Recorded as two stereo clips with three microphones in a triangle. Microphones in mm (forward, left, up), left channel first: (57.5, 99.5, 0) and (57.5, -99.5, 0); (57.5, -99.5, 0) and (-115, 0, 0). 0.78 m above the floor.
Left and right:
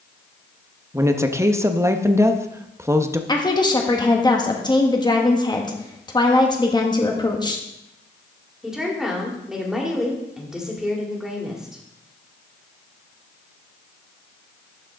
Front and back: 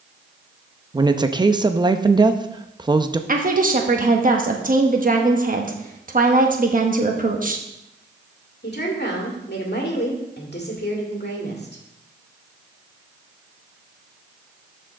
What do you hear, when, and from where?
0.9 s a woman speaking: 155° right, 0.6 m
3.3 s a woman speaking: 145° left, 1.1 m
8.6 s a woman speaking: 5° right, 1.9 m